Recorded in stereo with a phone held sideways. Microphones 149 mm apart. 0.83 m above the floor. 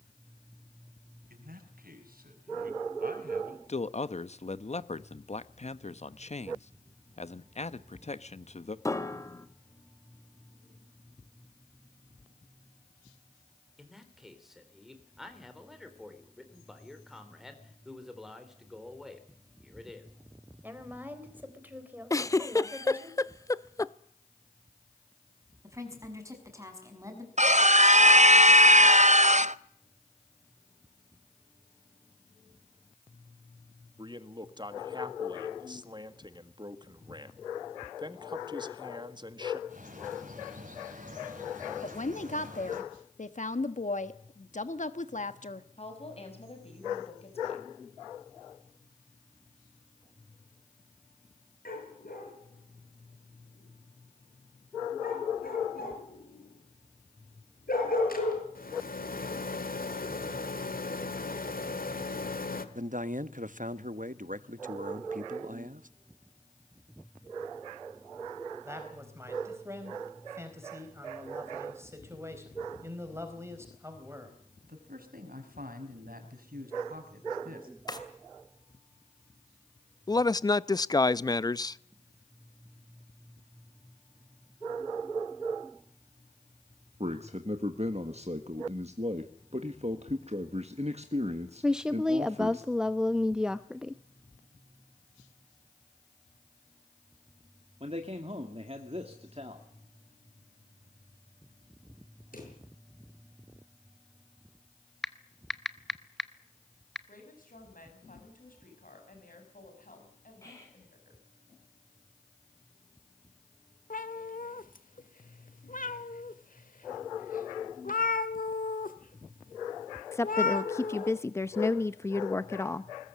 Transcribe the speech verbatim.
In that case, said David, I haven't. Still others led leopards and black panthers on chains as an added protection to the... In that case, said he, I have a letter for you, written by your comrade, who was obliged to go away. Here it is. Never mind, said Petruchio. The prince undertook the task and led the... Brian looked unhappily at the slanting and broken ramp, then cupped his hands and shook. But when they got there, they found the boy doubled up with laughter. How old will Anne's mother be when the book gets back? Then Diane could have found her way directly to her own people, I asked. That was my dithyrambic fantasy on the lovely situation, in the loveliest of worlds. The first thing I find in that diffused pocket is this. Let us not disguise matters. Briggs had never been on a cycle in his life, but he felt Hoopdriver's inexperience appreciably above the level of mediocrity. When they came home, they had this to tell. Ravenstrong men climbed into a streetcar, and they are full of health and life and vigor. Except that it'll keep you busy. There's no need for you to work at all.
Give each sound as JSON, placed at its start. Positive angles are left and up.
{"t": 1.3, "sound": "a man speaking", "side_deg": -80, "distance_m": 6.5}
{"t": 3.7, "sound": "a man speaking", "side_deg": 50, "distance_m": 1.0}
{"t": 8.8, "sound": "a piano", "side_deg": 20, "distance_m": 1.5}
{"t": 13.8, "sound": "a man speaking", "side_deg": 0, "distance_m": 3.5}
{"t": 20.6, "sound": "a woman speaking", "side_deg": -10, "distance_m": 4.5}
{"t": 22.1, "sound": "a giggle", "side_deg": 20, "distance_m": 0.6}
{"t": 25.6, "sound": "a woman speaking", "side_deg": -20, "distance_m": 6.0}
{"t": 27.4, "sound": "a scream", "side_deg": -55, "distance_m": 0.7}
{"t": 34.0, "sound": "a man speaking", "side_deg": -30, "distance_m": 1.7}
{"t": 39.7, "sound": "a bird", "side_deg": -60, "distance_m": 6.0}
{"t": 41.8, "sound": "a woman speaking", "side_deg": 55, "distance_m": 1.1}
{"t": 45.8, "sound": "a woman speaking", "side_deg": 45, "distance_m": 6.0}
{"t": 51.6, "sound": "a dog barking", "side_deg": 80, "distance_m": 6.0}
{"t": 58.5, "sound": "a rattle", "side_deg": 75, "distance_m": 1.7}
{"t": 62.8, "sound": "a man speaking", "side_deg": -60, "distance_m": 0.9}
{"t": 68.7, "sound": "a man speaking", "side_deg": -15, "distance_m": 4.0}
{"t": 74.6, "sound": "a man speaking", "side_deg": -80, "distance_m": 5.0}
{"t": 77.9, "sound": "a drawer", "side_deg": 25, "distance_m": 2.5}
{"t": 80.1, "sound": "a man speaking", "side_deg": 25, "distance_m": 0.5}
{"t": 87.0, "sound": "a man speaking", "side_deg": -45, "distance_m": 1.4}
{"t": 91.6, "sound": "a woman speaking", "side_deg": -5, "distance_m": 0.7}
{"t": 97.8, "sound": "a man speaking", "side_deg": -45, "distance_m": 2.0}
{"t": 102.3, "sound": "a drawer", "side_deg": 70, "distance_m": 8.5}
{"t": 105.0, "sound": "typing on a keyboard", "side_deg": 0, "distance_m": 1.0}
{"t": 107.1, "sound": "a woman speaking", "side_deg": 70, "distance_m": 7.0}
{"t": 110.4, "sound": "whispering", "side_deg": 20, "distance_m": 7.5}
{"t": 113.9, "sound": "a cat meowing", "side_deg": 65, "distance_m": 1.5}
{"t": 120.1, "sound": "a woman speaking", "side_deg": 20, "distance_m": 0.7}